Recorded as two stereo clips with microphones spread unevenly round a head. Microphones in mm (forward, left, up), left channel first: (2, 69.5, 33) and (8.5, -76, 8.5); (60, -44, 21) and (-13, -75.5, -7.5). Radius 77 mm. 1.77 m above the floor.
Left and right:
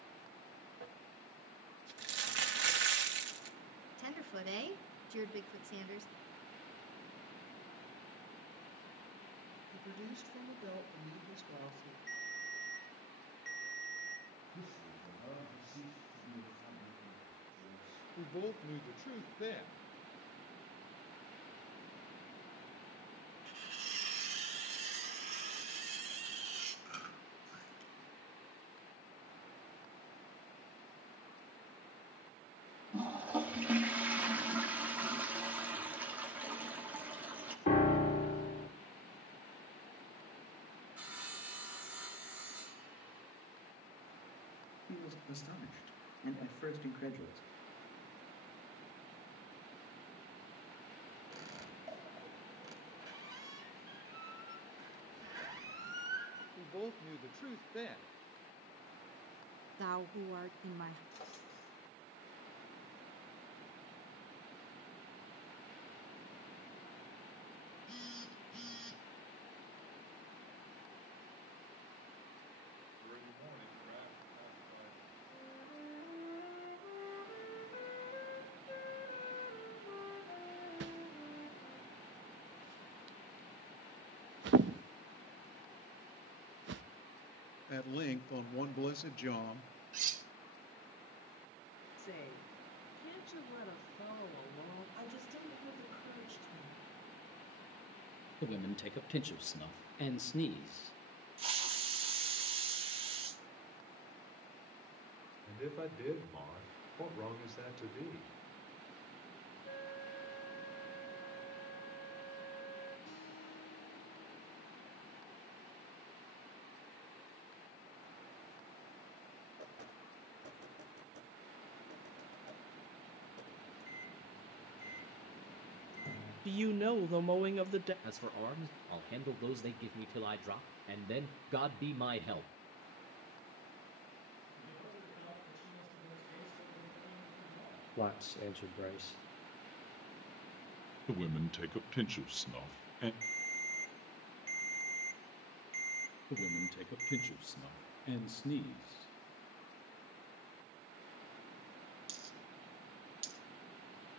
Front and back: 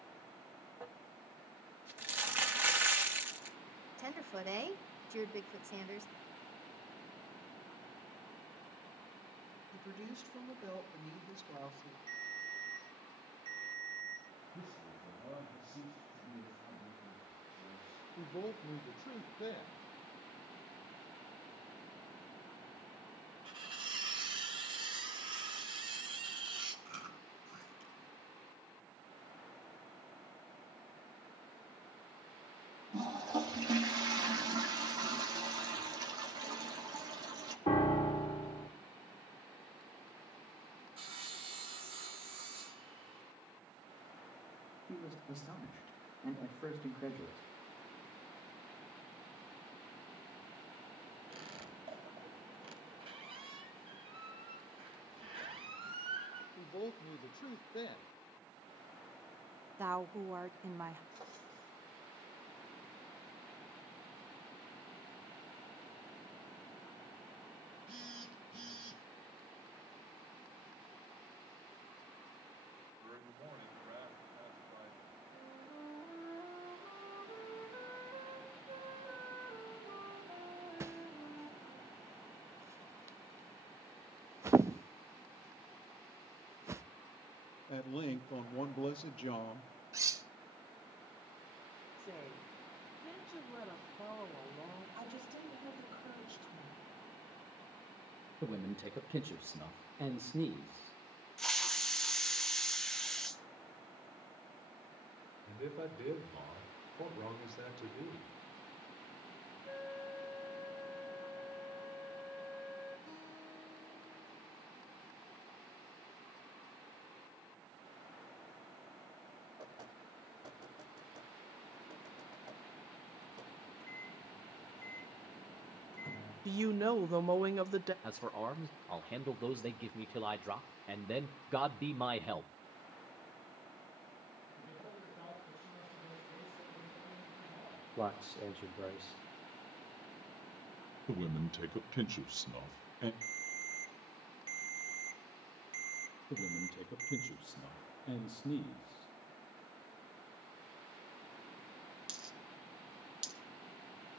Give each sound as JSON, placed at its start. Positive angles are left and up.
{"t": 0.8, "sound": "crumpling", "azimuth_deg": -90, "distance_m": 2.0}
{"t": 4.0, "sound": "a woman speaking", "azimuth_deg": -95, "distance_m": 1.5}
{"t": 9.7, "sound": "a woman speaking", "azimuth_deg": -105, "distance_m": 2.5}
{"t": 12.1, "sound": "a ringtone", "azimuth_deg": 180, "distance_m": 4.5}
{"t": 14.5, "sound": "a man speaking", "azimuth_deg": 145, "distance_m": 6.5}
{"t": 18.2, "sound": "a woman speaking", "azimuth_deg": 60, "distance_m": 1.3}
{"t": 23.4, "sound": "cutlery clinking", "azimuth_deg": -135, "distance_m": 2.5}
{"t": 26.9, "sound": "chewing", "azimuth_deg": 175, "distance_m": 5.5}
{"t": 32.9, "sound": "a toilet flushing", "azimuth_deg": -175, "distance_m": 1.4}
{"t": 37.7, "sound": "a piano", "azimuth_deg": 55, "distance_m": 1.8}
{"t": 41.0, "sound": "sawing", "azimuth_deg": -170, "distance_m": 2.0}
{"t": 44.9, "sound": "a man speaking", "azimuth_deg": 115, "distance_m": 2.5}
{"t": 51.3, "sound": "a squeak", "azimuth_deg": -160, "distance_m": 2.5}
{"t": 56.6, "sound": "a woman speaking", "azimuth_deg": 10, "distance_m": 1.0}
{"t": 59.8, "sound": "a woman speaking", "azimuth_deg": -85, "distance_m": 0.6}
{"t": 61.1, "sound": "a drawer", "azimuth_deg": 135, "distance_m": 2.5}
{"t": 67.9, "sound": "a phone buzzing", "azimuth_deg": 170, "distance_m": 2.5}
{"t": 73.0, "sound": "a man speaking", "azimuth_deg": -130, "distance_m": 6.5}
{"t": 75.3, "sound": "a flute", "azimuth_deg": 140, "distance_m": 4.5}
{"t": 80.8, "sound": "a whoosh", "azimuth_deg": -95, "distance_m": 0.5}
{"t": 87.7, "sound": "a man speaking", "azimuth_deg": 65, "distance_m": 1.1}
{"t": 89.9, "sound": "cutlery clinking", "azimuth_deg": -105, "distance_m": 1.0}
{"t": 92.0, "sound": "a woman speaking", "azimuth_deg": 115, "distance_m": 2.0}
{"t": 95.0, "sound": "a woman speaking", "azimuth_deg": -135, "distance_m": 5.0}
{"t": 98.4, "sound": "a man speaking", "azimuth_deg": 120, "distance_m": 1.0}
{"t": 101.4, "sound": "a hiss", "azimuth_deg": -35, "distance_m": 1.0}
{"t": 105.5, "sound": "a man speaking", "azimuth_deg": -175, "distance_m": 4.5}
{"t": 109.6, "sound": "a flute", "azimuth_deg": 130, "distance_m": 4.0}
{"t": 113.1, "sound": "a guitar", "azimuth_deg": 130, "distance_m": 3.5}
{"t": 119.6, "sound": "knocking", "azimuth_deg": -130, "distance_m": 8.0}
{"t": 123.5, "sound": "a microwave", "azimuth_deg": 75, "distance_m": 1.4}
{"t": 126.5, "sound": "a woman speaking", "azimuth_deg": -115, "distance_m": 0.6}
{"t": 128.0, "sound": "a man speaking", "azimuth_deg": -75, "distance_m": 0.8}
{"t": 134.6, "sound": "a man speaking", "azimuth_deg": 125, "distance_m": 7.5}
{"t": 138.0, "sound": "a man speaking", "azimuth_deg": 110, "distance_m": 0.7}
{"t": 141.1, "sound": "a man speaking", "azimuth_deg": 165, "distance_m": 0.7}
{"t": 143.2, "sound": "a ringtone", "azimuth_deg": -140, "distance_m": 1.8}
{"t": 146.3, "sound": "a man speaking", "azimuth_deg": 65, "distance_m": 1.2}
{"t": 152.1, "sound": "a dropped coin", "azimuth_deg": -50, "distance_m": 1.9}